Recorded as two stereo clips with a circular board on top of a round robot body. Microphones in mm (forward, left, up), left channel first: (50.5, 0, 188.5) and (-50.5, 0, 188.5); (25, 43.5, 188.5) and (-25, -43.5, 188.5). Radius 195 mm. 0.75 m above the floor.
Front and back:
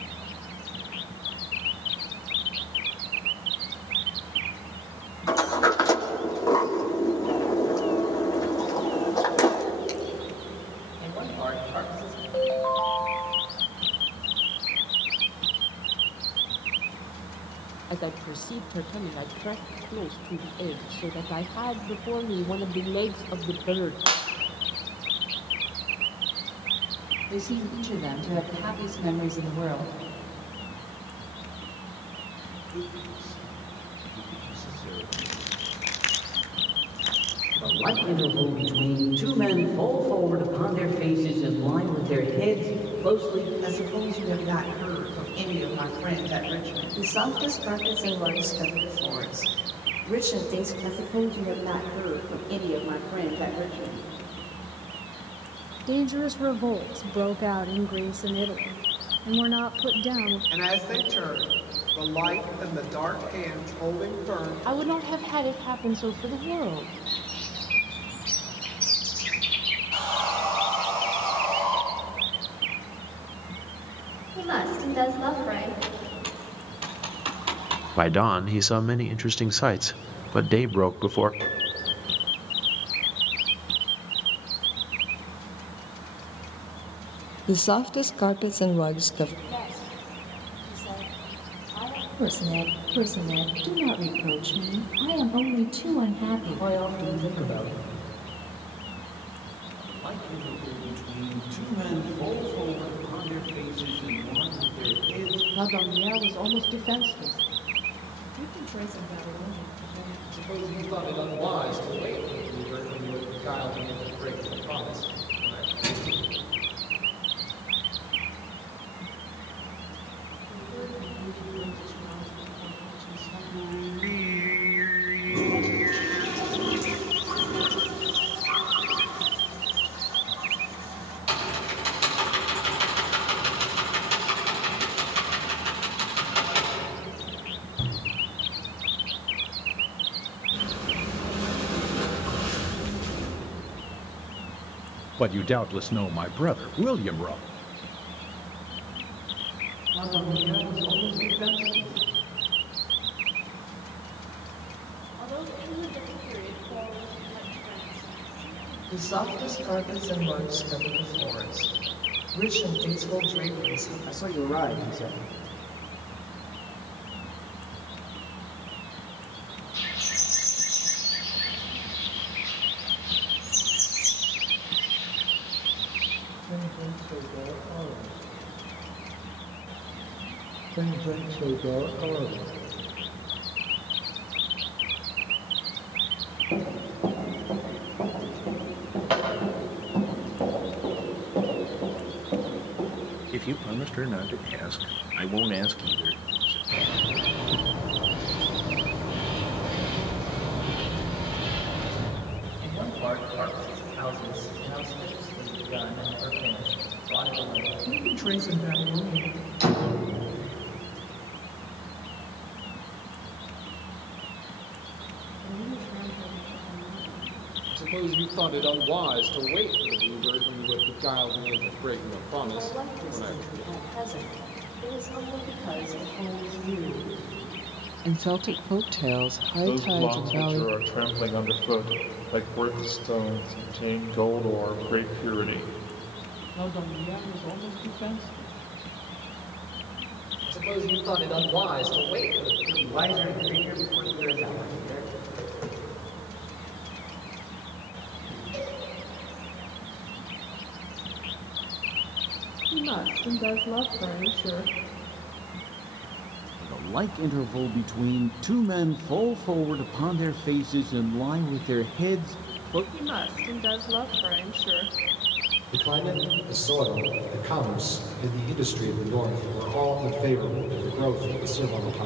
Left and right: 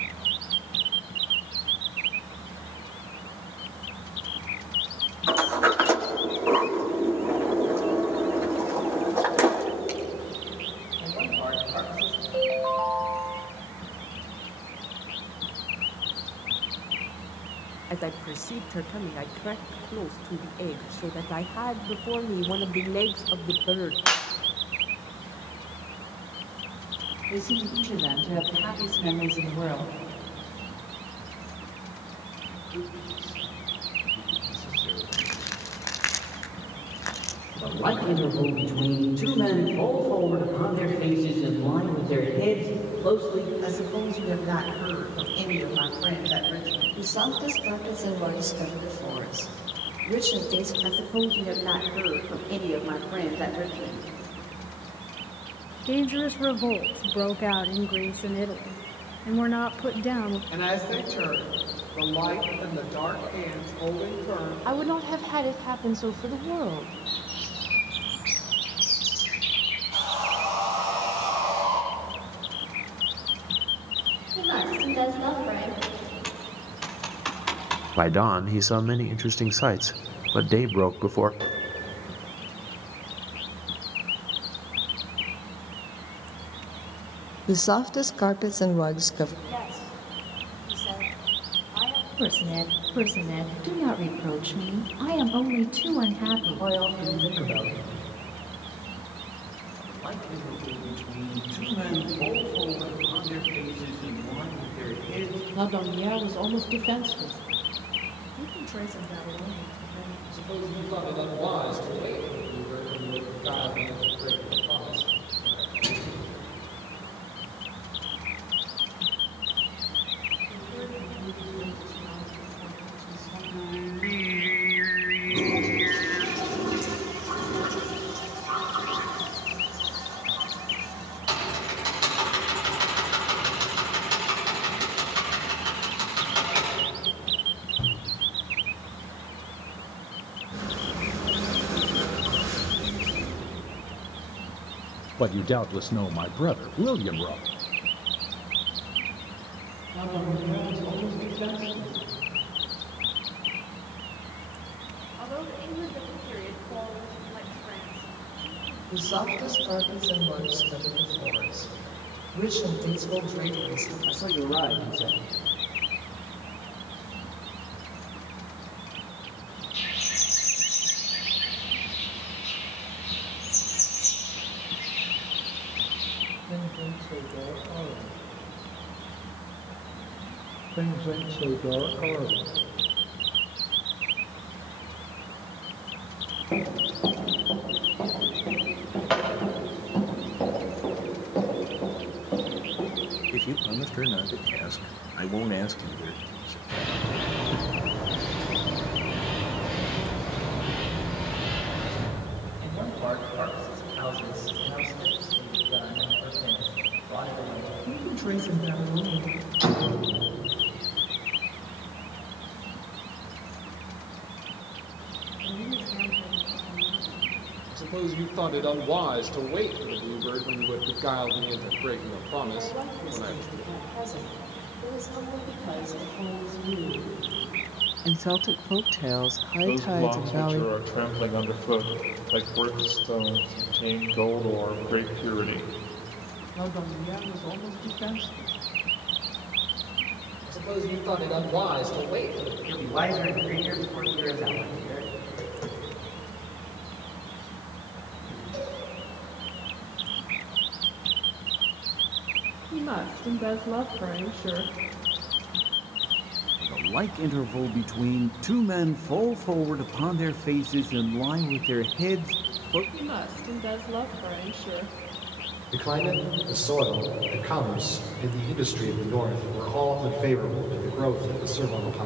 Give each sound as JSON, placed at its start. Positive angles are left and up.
{"t": 5.3, "sound": "a sliding door", "azimuth_deg": -55, "distance_m": 2.5}
{"t": 11.0, "sound": "a man speaking", "azimuth_deg": -145, "distance_m": 6.0}
{"t": 12.3, "sound": "a ringtone", "azimuth_deg": -65, "distance_m": 1.3}
{"t": 17.9, "sound": "a woman speaking", "azimuth_deg": 10, "distance_m": 0.9}
{"t": 24.1, "sound": "a clap", "azimuth_deg": 145, "distance_m": 0.9}
{"t": 27.3, "sound": "a woman speaking", "azimuth_deg": 130, "distance_m": 2.5}
{"t": 32.4, "sound": "a man speaking", "azimuth_deg": 160, "distance_m": 4.5}
{"t": 35.1, "sound": "crumpling", "azimuth_deg": 0, "distance_m": 0.9}
{"t": 37.5, "sound": "a man speaking", "azimuth_deg": 110, "distance_m": 3.5}
{"t": 43.6, "sound": "a woman speaking", "azimuth_deg": -175, "distance_m": 5.0}
{"t": 47.0, "sound": "a woman speaking", "azimuth_deg": -115, "distance_m": 3.5}
{"t": 50.8, "sound": "a woman speaking", "azimuth_deg": 170, "distance_m": 1.9}
{"t": 55.9, "sound": "a woman speaking", "azimuth_deg": 135, "distance_m": 0.7}
{"t": 60.5, "sound": "a woman speaking", "azimuth_deg": 90, "distance_m": 3.0}
{"t": 64.7, "sound": "a woman speaking", "azimuth_deg": -155, "distance_m": 0.8}
{"t": 67.1, "sound": "a bird", "azimuth_deg": 80, "distance_m": 3.0}
{"t": 69.9, "sound": "sawing", "azimuth_deg": -130, "distance_m": 6.0}
{"t": 74.3, "sound": "a woman speaking", "azimuth_deg": -120, "distance_m": 6.5}
{"t": 75.8, "sound": "typing on a keyboard", "azimuth_deg": 145, "distance_m": 2.0}
{"t": 78.0, "sound": "a man speaking", "azimuth_deg": -100, "distance_m": 0.6}
{"t": 81.4, "sound": "a piano", "azimuth_deg": -160, "distance_m": 1.4}
{"t": 87.5, "sound": "a woman speaking", "azimuth_deg": 15, "distance_m": 0.5}
{"t": 89.5, "sound": "a woman speaking", "azimuth_deg": -35, "distance_m": 2.5}
{"t": 92.2, "sound": "a woman speaking", "azimuth_deg": 165, "distance_m": 1.9}
{"t": 96.5, "sound": "a man speaking", "azimuth_deg": 5, "distance_m": 3.5}
{"t": 99.7, "sound": "a man speaking", "azimuth_deg": 165, "distance_m": 6.0}
{"t": 105.5, "sound": "a woman speaking", "azimuth_deg": -135, "distance_m": 1.7}
{"t": 108.4, "sound": "a woman speaking", "azimuth_deg": -170, "distance_m": 1.8}
{"t": 110.3, "sound": "a man speaking", "azimuth_deg": -135, "distance_m": 8.5}
{"t": 115.8, "sound": "a microwave", "azimuth_deg": -110, "distance_m": 5.0}
{"t": 120.5, "sound": "a woman speaking", "azimuth_deg": -175, "distance_m": 7.5}
{"t": 123.5, "sound": "singing", "azimuth_deg": 130, "distance_m": 1.1}
{"t": 125.3, "sound": "a toilet flushing", "azimuth_deg": -165, "distance_m": 7.0}
{"t": 131.3, "sound": "typing on a keyboard", "azimuth_deg": -165, "distance_m": 7.5}
{"t": 137.8, "sound": "an explosion", "azimuth_deg": 10, "distance_m": 4.0}
{"t": 140.5, "sound": "breathing", "azimuth_deg": -175, "distance_m": 9.0}
{"t": 145.2, "sound": "a man speaking", "azimuth_deg": 75, "distance_m": 0.5}
{"t": 149.9, "sound": "a woman speaking", "azimuth_deg": -115, "distance_m": 8.5}
{"t": 155.2, "sound": "a woman speaking", "azimuth_deg": 170, "distance_m": 2.5}
{"t": 158.9, "sound": "a woman speaking", "azimuth_deg": -85, "distance_m": 3.5}
{"t": 164.1, "sound": "a man speaking", "azimuth_deg": 50, "distance_m": 1.7}
{"t": 169.7, "sound": "a bird", "azimuth_deg": 65, "distance_m": 2.0}
{"t": 176.5, "sound": "a man speaking", "azimuth_deg": -170, "distance_m": 1.8}
{"t": 180.8, "sound": "a man speaking", "azimuth_deg": 145, "distance_m": 1.3}
{"t": 186.5, "sound": "running footsteps", "azimuth_deg": 145, "distance_m": 5.0}
{"t": 193.3, "sound": "a man speaking", "azimuth_deg": 105, "distance_m": 1.1}
{"t": 196.7, "sound": "a bird", "azimuth_deg": 145, "distance_m": 8.0}
{"t": 202.6, "sound": "a man speaking", "azimuth_deg": -150, "distance_m": 5.0}
{"t": 207.8, "sound": "a woman speaking", "azimuth_deg": -95, "distance_m": 5.5}
{"t": 209.6, "sound": "a door slam", "azimuth_deg": -160, "distance_m": 6.5}
{"t": 215.4, "sound": "a woman speaking", "azimuth_deg": 145, "distance_m": 8.5}
{"t": 217.7, "sound": "a man speaking", "azimuth_deg": -155, "distance_m": 1.4}
{"t": 222.4, "sound": "a woman speaking", "azimuth_deg": -100, "distance_m": 3.5}
{"t": 228.1, "sound": "a woman speaking", "azimuth_deg": -175, "distance_m": 0.5}
{"t": 229.7, "sound": "a man speaking", "azimuth_deg": 35, "distance_m": 1.3}
{"t": 236.6, "sound": "a woman speaking", "azimuth_deg": 15, "distance_m": 2.0}
{"t": 240.5, "sound": "a man speaking", "azimuth_deg": -80, "distance_m": 3.5}
{"t": 242.7, "sound": "a man speaking", "azimuth_deg": 150, "distance_m": 7.0}
{"t": 245.2, "sound": "tapping", "azimuth_deg": 115, "distance_m": 5.5}
{"t": 248.5, "sound": "a cowbell", "azimuth_deg": -145, "distance_m": 9.5}
{"t": 252.7, "sound": "a woman speaking", "azimuth_deg": -50, "distance_m": 1.2}
{"t": 256.6, "sound": "a man speaking", "azimuth_deg": -165, "distance_m": 0.6}
{"t": 262.9, "sound": "a woman speaking", "azimuth_deg": -100, "distance_m": 1.5}
{"t": 265.7, "sound": "a man speaking", "azimuth_deg": 165, "distance_m": 3.5}